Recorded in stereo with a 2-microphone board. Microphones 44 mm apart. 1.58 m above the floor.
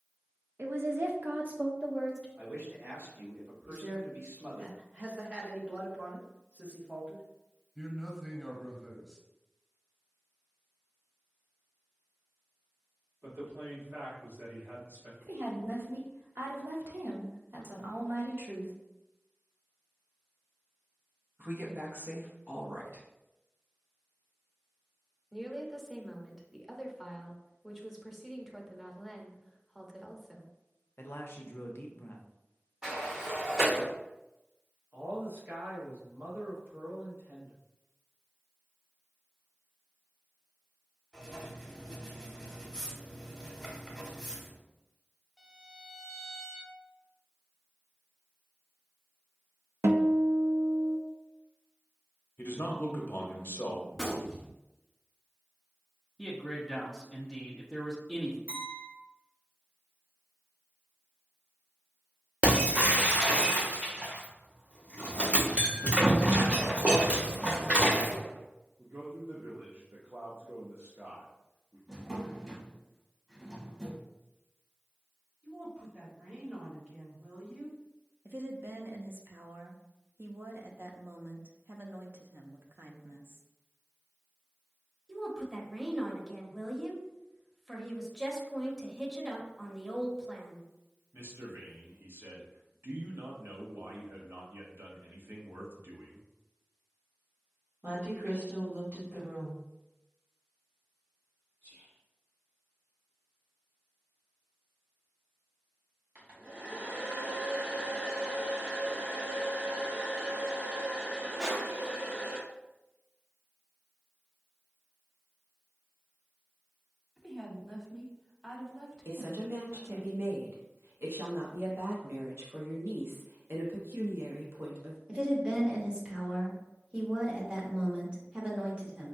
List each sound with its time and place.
0.6 s a woman speaking: 65° right (ahead or behind), 0.6 m; by 2.3 s 5° right (ahead or behind), 0.8 m
2.4 s a man speaking: 70° right (ahead or behind), 1.6 m
3.7 s a man speaking: 30° right (ahead or behind), 1.0 m
7.8 s a man speaking: centre (ahead or behind), 0.9 m
13.2 s a man speaking: 55° right (ahead or behind), 1.8 m
15.2 s a woman speaking: 60° right (ahead or behind), 1.0 m
21.4 s a woman speaking: 50° right (ahead or behind), 1.0 m
25.3 s a woman speaking: 5° right (ahead or behind), 0.7 m
31.0 s a man speaking: 55° left (ahead or behind), 0.6 m
32.8 s a sliding door: 15° right (ahead or behind), 1.5 m
34.9 s a man speaking: 55° right (ahead or behind), 1.1 m
41.1 s writing: 10° left (ahead or behind), 1.3 m
45.4 s a violin: 5° right (ahead or behind), 0.6 m
49.8 s a guitar: 80° right, 0.5 m
52.4 s a man speaking: 50° left (ahead or behind), 0.9 m
53.9 s a gunshot: 5° left (ahead or behind), 0.9 m
56.2 s a man speaking: 5° right (ahead or behind), 0.7 m
58.5 s a clink: 70° right (ahead or behind), 1.9 m
62.4 s breaking glass: 30° right (ahead or behind), 1.1 m
68.8 s a man speaking: 80° right, 0.8 m
71.9 s a drawer: 5° left (ahead or behind), 1.1 m
75.4 s a woman speaking: 30° right (ahead or behind), 1.5 m
78.2 s a woman speaking: 55° right (ahead or behind), 0.6 m
85.1 s a woman speaking: 10° right (ahead or behind), 1.1 m
91.1 s a man speaking: 65° right (ahead or behind), 0.9 m
97.8 s a woman speaking: 40° right (ahead or behind), 1.5 m
101.6 s whispering: 45° right (ahead or behind), 1.9 m
106.2 s a hair dryer: 40° right (ahead or behind), 1.1 m
111.4 s crushing: 15° right (ahead or behind), 0.8 m
117.2 s a woman speaking: 15° right (ahead or behind), 1.3 m
119.0 s a woman speaking: 65° right (ahead or behind), 0.9 m
125.1 s a woman speaking: 25° right (ahead or behind), 1.1 m